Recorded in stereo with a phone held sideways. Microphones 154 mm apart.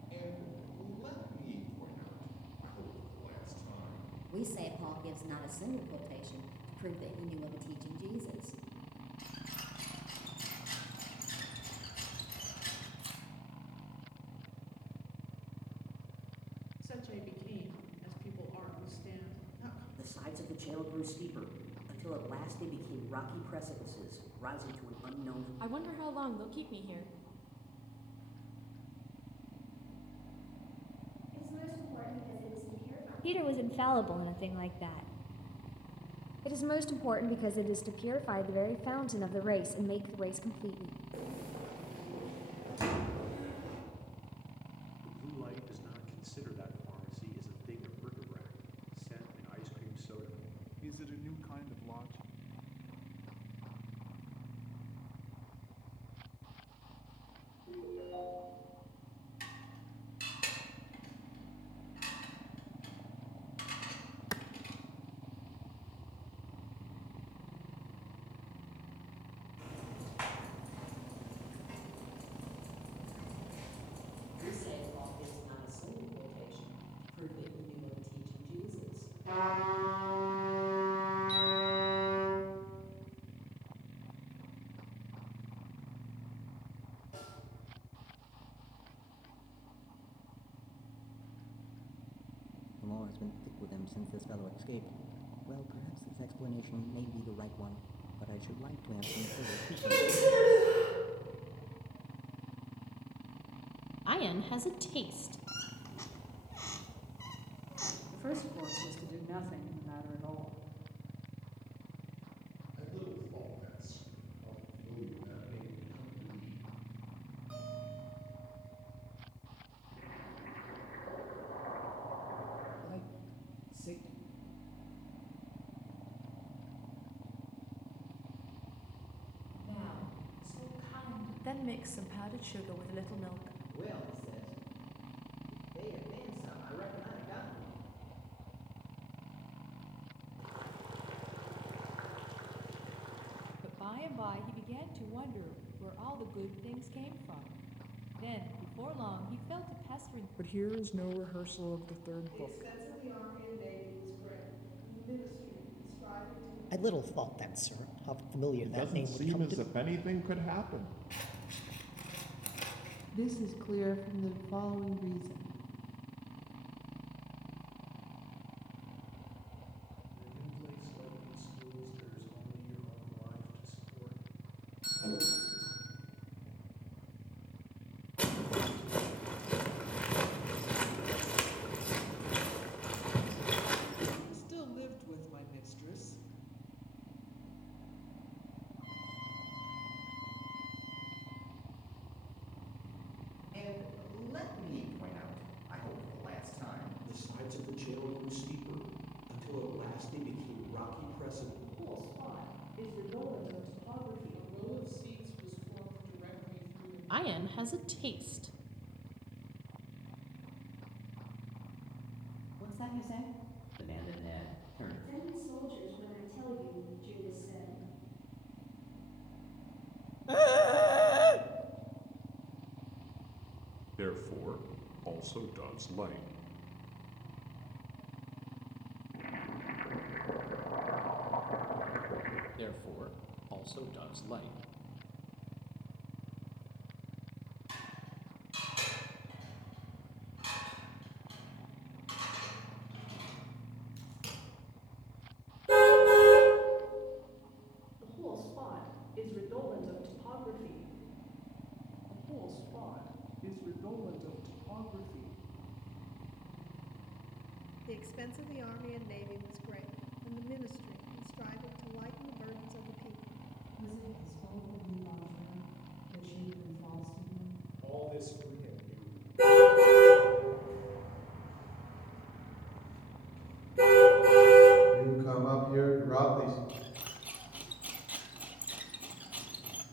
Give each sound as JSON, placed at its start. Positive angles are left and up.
{"t": 0.1, "sound": "a man speaking", "side_deg": 40, "distance_m": 3.5}
{"t": 4.3, "sound": "a woman speaking", "side_deg": -60, "distance_m": 1.3}
{"t": 9.2, "sound": "a squeak", "side_deg": 70, "distance_m": 2.0}
{"t": 13.0, "sound": "tearing paper", "side_deg": -40, "distance_m": 2.0}
{"t": 16.8, "sound": "a woman speaking", "side_deg": 75, "distance_m": 2.5}
{"t": 20.0, "sound": "a man speaking", "side_deg": -15, "distance_m": 2.0}
{"t": 25.6, "sound": "a woman speaking", "side_deg": -30, "distance_m": 1.1}
{"t": 31.3, "sound": "a woman speaking", "side_deg": -90, "distance_m": 8.5}
{"t": 33.2, "sound": "a woman speaking", "side_deg": 40, "distance_m": 0.7}
{"t": 36.5, "sound": "a woman speaking", "side_deg": 30, "distance_m": 0.6}
{"t": 41.1, "sound": "footsteps", "side_deg": -70, "distance_m": 4.5}
{"t": 42.8, "sound": "a door slam", "side_deg": -25, "distance_m": 5.5}
{"t": 45.0, "sound": "a man speaking", "side_deg": 0, "distance_m": 1.8}
{"t": 50.8, "sound": "a man speaking", "side_deg": 10, "distance_m": 0.8}
{"t": 57.7, "sound": "a ringtone", "side_deg": 45, "distance_m": 4.5}
{"t": 59.4, "sound": "dishes clattering", "side_deg": 70, "distance_m": 2.0}
{"t": 64.3, "sound": "a clap", "side_deg": 25, "distance_m": 0.7}
{"t": 69.6, "sound": "ticking", "side_deg": -15, "distance_m": 7.5}
{"t": 74.4, "sound": "a woman speaking", "side_deg": -45, "distance_m": 5.0}
{"t": 79.2, "sound": "a trumpet", "side_deg": -70, "distance_m": 8.5}
{"t": 81.3, "sound": "a chime", "side_deg": -10, "distance_m": 5.5}
{"t": 87.1, "sound": "a snare drum", "side_deg": 55, "distance_m": 4.5}
{"t": 92.8, "sound": "a man speaking", "side_deg": 30, "distance_m": 0.6}
{"t": 99.0, "sound": "a sneeze", "side_deg": -55, "distance_m": 7.0}
{"t": 104.1, "sound": "a woman speaking", "side_deg": 40, "distance_m": 0.6}
{"t": 105.5, "sound": "a squeak", "side_deg": 20, "distance_m": 1.0}
{"t": 108.1, "sound": "a woman speaking", "side_deg": -20, "distance_m": 2.0}
{"t": 112.8, "sound": "a man speaking", "side_deg": -75, "distance_m": 4.5}
{"t": 117.5, "sound": "a guitar", "side_deg": -10, "distance_m": 3.0}
{"t": 119.9, "sound": "boiling", "side_deg": 80, "distance_m": 6.5}
{"t": 122.8, "sound": "a man speaking", "side_deg": 60, "distance_m": 0.9}
{"t": 129.5, "sound": "a woman speaking", "side_deg": 35, "distance_m": 5.0}
{"t": 131.4, "sound": "a woman speaking", "side_deg": 15, "distance_m": 1.3}
{"t": 133.7, "sound": "a man speaking", "side_deg": 25, "distance_m": 2.5}
{"t": 140.4, "sound": "boiling", "side_deg": -35, "distance_m": 1.9}
{"t": 143.6, "sound": "a woman speaking", "side_deg": -40, "distance_m": 1.0}
{"t": 150.4, "sound": "a woman speaking", "side_deg": 15, "distance_m": 0.6}
{"t": 152.3, "sound": "a woman speaking", "side_deg": -45, "distance_m": 6.0}
{"t": 156.7, "sound": "a man speaking", "side_deg": 50, "distance_m": 0.5}
{"t": 158.6, "sound": "a man speaking", "side_deg": -60, "distance_m": 0.6}
{"t": 161.1, "sound": "scissors", "side_deg": 55, "distance_m": 1.5}
{"t": 163.1, "sound": "a woman speaking", "side_deg": 25, "distance_m": 1.0}
{"t": 170.1, "sound": "a man speaking", "side_deg": 15, "distance_m": 4.0}
{"t": 174.8, "sound": "a doorbell", "side_deg": 75, "distance_m": 6.5}
{"t": 178.2, "sound": "a rattle", "side_deg": 10, "distance_m": 1.3}
{"t": 184.3, "sound": "a woman speaking", "side_deg": 45, "distance_m": 1.5}
{"t": 188.8, "sound": "a trumpet", "side_deg": 35, "distance_m": 5.0}
{"t": 193.5, "sound": "a man speaking", "side_deg": -15, "distance_m": 6.5}
{"t": 197.1, "sound": "a man speaking", "side_deg": -70, "distance_m": 3.5}
{"t": 201.6, "sound": "a woman speaking", "side_deg": -75, "distance_m": 2.5}
{"t": 204.3, "sound": "a woman speaking", "side_deg": -85, "distance_m": 5.5}
{"t": 207.1, "sound": "a woman speaking", "side_deg": -35, "distance_m": 0.7}
{"t": 212.6, "sound": "a man speaking", "side_deg": 45, "distance_m": 1.6}
{"t": 215.0, "sound": "a woman speaking", "side_deg": -65, "distance_m": 6.0}
{"t": 220.3, "sound": "a scream", "side_deg": 25, "distance_m": 0.6}
{"t": 224.0, "sound": "a man speaking", "side_deg": -20, "distance_m": 1.0}
{"t": 229.1, "sound": "boiling", "side_deg": 65, "distance_m": 0.9}
{"t": 232.6, "sound": "a man speaking", "side_deg": 30, "distance_m": 0.9}
{"t": 237.7, "sound": "dishes clattering", "side_deg": -40, "distance_m": 5.5}
{"t": 244.0, "sound": "a crack", "side_deg": -90, "distance_m": 6.5}
{"t": 245.7, "sound": "a car horn", "side_deg": -40, "distance_m": 6.0}
{"t": 248.0, "sound": "a woman speaking", "side_deg": -10, "distance_m": 2.5}
{"t": 252.1, "sound": "a woman speaking", "side_deg": -25, "distance_m": 1.6}
{"t": 257.9, "sound": "a woman speaking", "side_deg": 65, "distance_m": 1.0}
{"t": 263.8, "sound": "a woman speaking", "side_deg": 45, "distance_m": 5.0}
{"t": 267.8, "sound": "a man speaking", "side_deg": -80, "distance_m": 3.5}
{"t": 269.4, "sound": "a car horn", "side_deg": -80, "distance_m": 6.5}
{"t": 274.9, "sound": "a man speaking", "side_deg": 20, "distance_m": 4.5}
{"t": 276.7, "sound": "a squeak", "side_deg": -10, "distance_m": 1.0}